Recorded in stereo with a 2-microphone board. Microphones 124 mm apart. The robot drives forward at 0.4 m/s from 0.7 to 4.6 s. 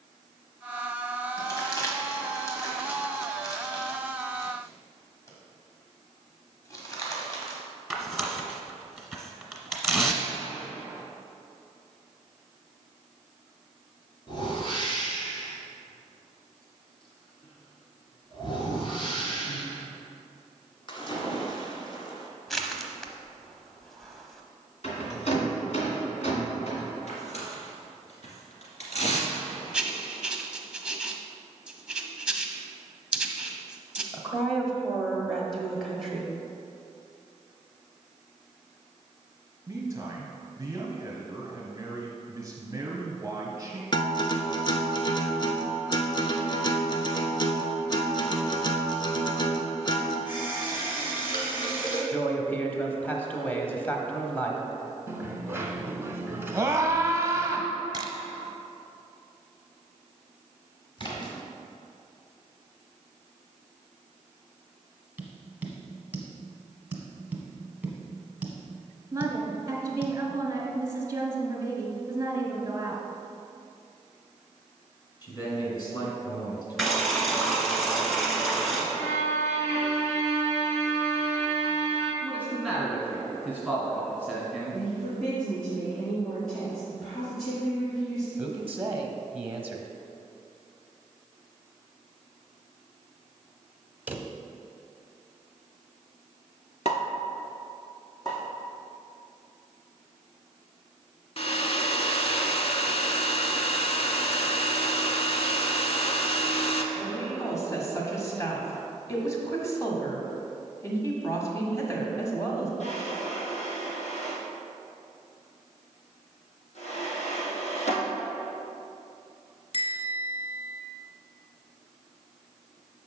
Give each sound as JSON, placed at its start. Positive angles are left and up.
{"t": 1.4, "sound": "crumpling", "side_deg": 25, "distance_m": 1.8}
{"t": 7.9, "sound": "tearing paper", "side_deg": 0, "distance_m": 1.2}
{"t": 14.3, "sound": "a whoosh", "side_deg": 40, "distance_m": 2.0}
{"t": 20.9, "sound": "a splash", "side_deg": 40, "distance_m": 1.3}
{"t": 22.5, "sound": "crushing", "side_deg": 5, "distance_m": 0.9}
{"t": 24.8, "sound": "a rattle", "side_deg": 55, "distance_m": 2.0}
{"t": 27.1, "sound": "tearing paper", "side_deg": 65, "distance_m": 2.0}
{"t": 29.7, "sound": "writing", "side_deg": -5, "distance_m": 0.7}
{"t": 34.1, "sound": "a woman speaking", "side_deg": 0, "distance_m": 1.4}
{"t": 39.7, "sound": "a man speaking", "side_deg": -25, "distance_m": 1.5}
{"t": 43.9, "sound": "a guitar", "side_deg": 40, "distance_m": 0.8}
{"t": 50.3, "sound": "a running tap", "side_deg": 40, "distance_m": 2.5}
{"t": 52.1, "sound": "a man speaking", "side_deg": 15, "distance_m": 1.0}
{"t": 55.1, "sound": "a dropped coin", "side_deg": -20, "distance_m": 0.9}
{"t": 56.5, "sound": "a scream", "side_deg": -25, "distance_m": 1.0}
{"t": 57.9, "sound": "a camera shutter", "side_deg": -30, "distance_m": 0.7}
{"t": 61.0, "sound": "a splash", "side_deg": 40, "distance_m": 1.8}
{"t": 65.2, "sound": "tapping", "side_deg": -15, "distance_m": 1.4}
{"t": 69.1, "sound": "a woman speaking", "side_deg": -25, "distance_m": 1.5}
{"t": 75.2, "sound": "a man speaking", "side_deg": 35, "distance_m": 2.5}
{"t": 76.8, "sound": "boiling", "side_deg": 0, "distance_m": 1.9}
{"t": 78.9, "sound": "a violin", "side_deg": 25, "distance_m": 1.7}
{"t": 82.2, "sound": "a man speaking", "side_deg": 10, "distance_m": 1.6}
{"t": 84.7, "sound": "a woman speaking", "side_deg": 30, "distance_m": 2.5}
{"t": 88.4, "sound": "a man speaking", "side_deg": -15, "distance_m": 1.0}
{"t": 94.1, "sound": "a drawer", "side_deg": -15, "distance_m": 0.7}
{"t": 96.8, "sound": "a pop", "side_deg": 65, "distance_m": 0.8}
{"t": 98.2, "sound": "a pop", "side_deg": 30, "distance_m": 2.5}
{"t": 101.4, "sound": "a hair dryer", "side_deg": 50, "distance_m": 0.7}
{"t": 106.9, "sound": "a woman speaking", "side_deg": 25, "distance_m": 1.6}
{"t": 112.8, "sound": "a drawer", "side_deg": 70, "distance_m": 2.5}
{"t": 119.7, "sound": "a bell", "side_deg": 55, "distance_m": 1.1}